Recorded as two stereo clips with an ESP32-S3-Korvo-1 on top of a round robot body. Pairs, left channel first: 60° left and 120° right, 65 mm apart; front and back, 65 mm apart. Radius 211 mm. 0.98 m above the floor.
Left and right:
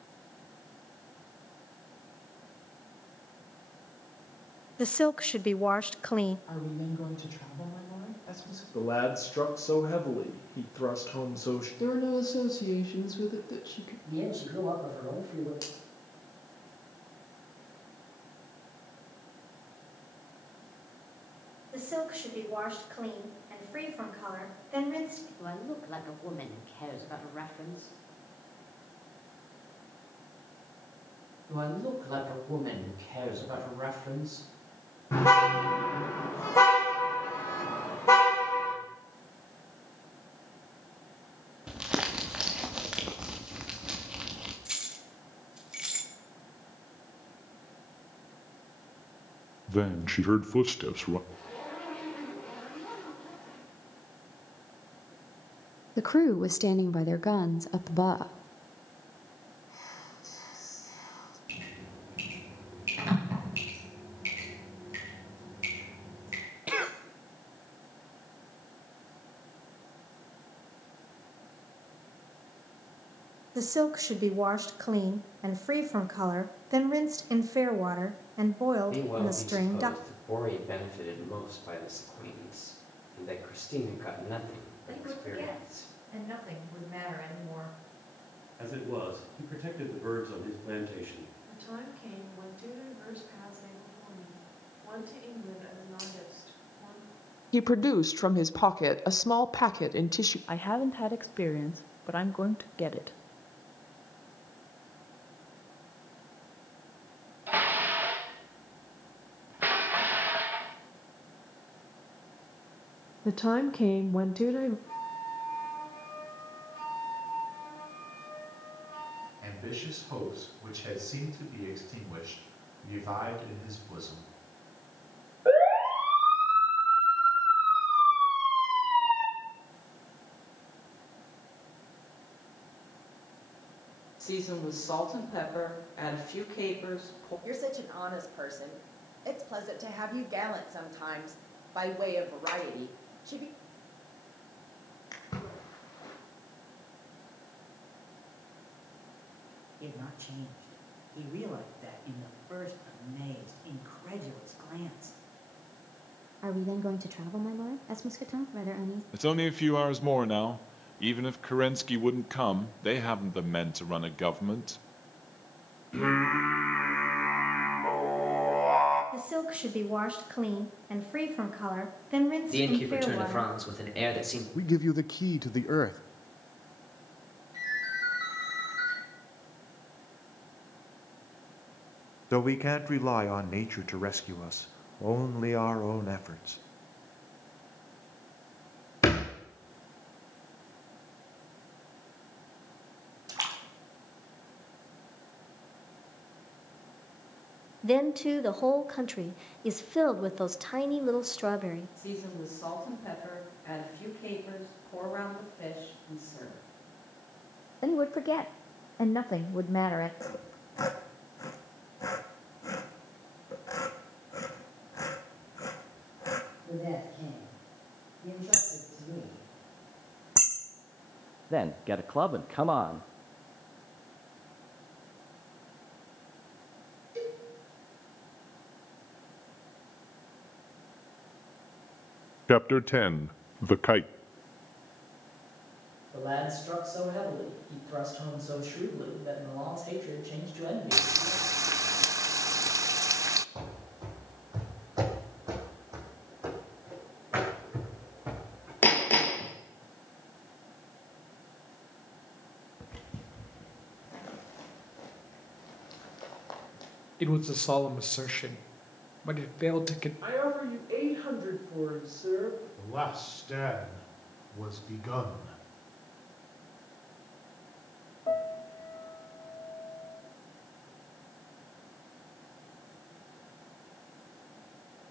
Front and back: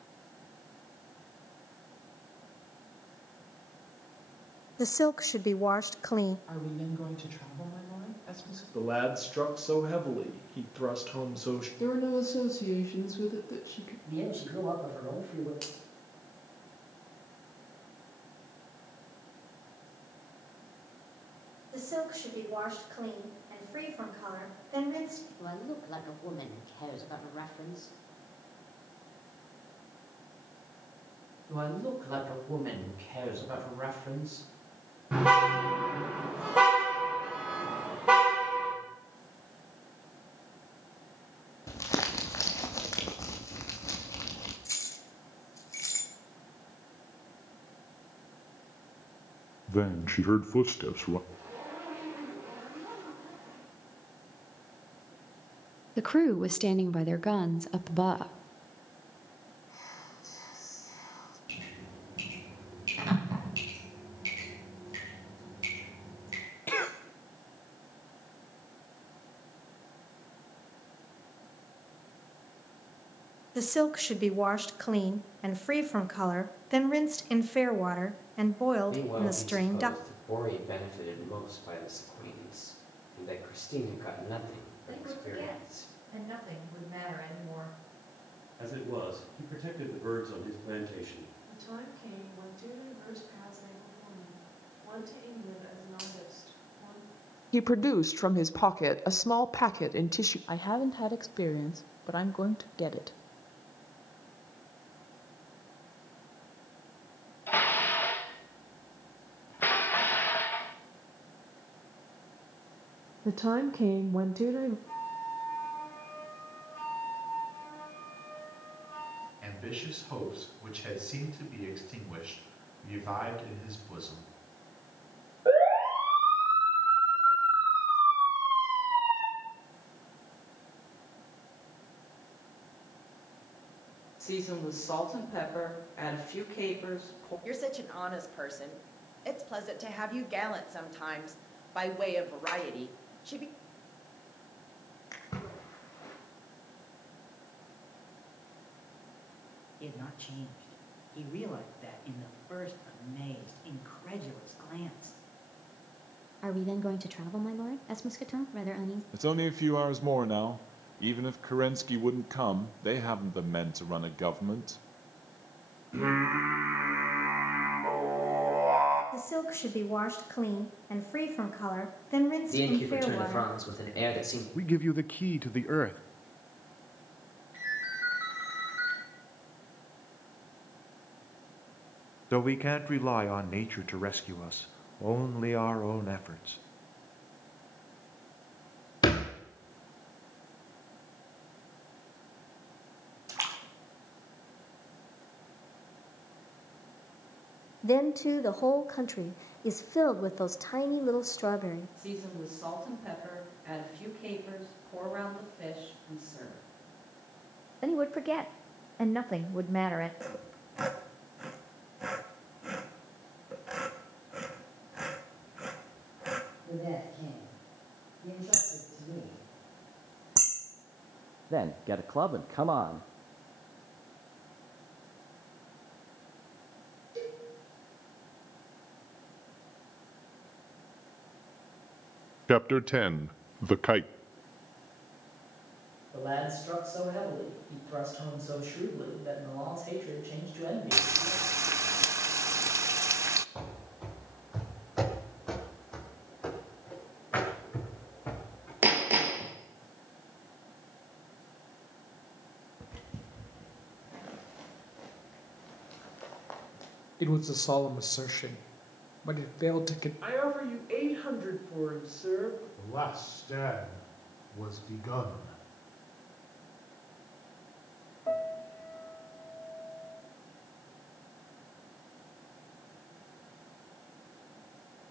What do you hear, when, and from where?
4.8 s a woman speaking: 10° right, 0.6 m
6.5 s a woman speaking: 75° left, 7 m
8.7 s a man speaking: 100° left, 2 m
11.8 s a woman speaking: 40° left, 2 m
14.1 s a man speaking: 130° right, 10 m
15.6 s a finger snap: 80° left, 4 m
21.7 s a woman speaking: straight behind, 7 m
25.4 s a woman speaking: straight ahead, 2.5 m
31.5 s a woman speaking: 135° right, 8 m
35.1 s a car horn: 105° left, 4.5 m
41.7 s crumpling: 40° right, 0.7 m
44.6 s keys jangling: 40° right, 1.2 m
49.7 s a man speaking: 30° right, 1.0 m
51.3 s a zipper: 135° left, 4.5 m
56.0 s a woman speaking: 80° left, 0.9 m
59.7 s whispering: 30° left, 2 m
61.5 s dripping: 165° right, 8 m
66.7 s a cough: 55° right, 1.0 m
73.5 s a woman speaking: 90° right, 1.1 m
78.9 s a man speaking: 5° left, 5 m
84.9 s a woman speaking: 165° right, 9 m
88.6 s a man speaking: 170° right, 8 m
91.5 s a woman speaking: 175° left, 8 m
96.0 s a finger snap: 110° right, 7 m
97.5 s a woman speaking: 35° left, 0.6 m
100.5 s a woman speaking: 5° left, 0.8 m
107.5 s dishes clattering: 60° right, 0.7 m
113.2 s a woman speaking: 135° left, 0.7 m
114.9 s a flute: 55° left, 4 m
119.4 s a man speaking: 105° right, 8.5 m
125.5 s a siren: 175° right, 6 m; by 129.3 s 135° left, 4.5 m
134.2 s a woman speaking: 40° left, 5 m
137.4 s a woman speaking: 90° right, 2.5 m
142.5 s tapping: 75° left, 2.5 m
145.1 s a splash: 35° left, 2 m
149.8 s a man speaking: 65° right, 3 m
156.4 s a woman speaking: 90° right, 1.1 m
159.1 s a man speaking: 155° left, 0.7 m
165.9 s singing: 135° left, 4 m
169.1 s a woman speaking: 50° right, 1.9 m
172.5 s a man speaking: 25° right, 4 m
174.6 s a man speaking: 65° left, 0.6 m
177.5 s a ringtone: 130° right, 9.5 m
182.3 s a man speaking: 45° left, 1.0 m
189.0 s a thud: 15° left, 0.7 m
193.3 s a splash: 140° right, 2.5 m
197.8 s a woman speaking: 35° right, 1.0 m
202.0 s a woman speaking: 110° left, 5 m
207.8 s a woman speaking: 90° left, 0.6 m
210.2 s sawing: 100° left, 1.1 m
216.7 s a man speaking: 160° right, 8 m
218.5 s hammering: 165° left, 0.5 m
221.5 s a man speaking: 170° left, 0.6 m
227.2 s a cowbell: 165° right, 6.5 m
232.5 s a man speaking: 110° left, 0.5 m
236.1 s a man speaking: 135° right, 8 m
240.9 s frying: 145° right, 0.7 m
243.6 s running footsteps: 110° right, 3 m; by 248.7 s 55° right, 4.5 m
248.8 s hammering: 120° left, 2.5 m
252.8 s footsteps: 135° left, 3 m; by 256.9 s 50° left, 2 m
257.2 s a man speaking: 15° right, 1.5 m
260.2 s a woman speaking: 105° right, 4.5 m
262.8 s a man speaking: 25° right, 4.5 m
268.3 s a piano: 55° left, 1.0 m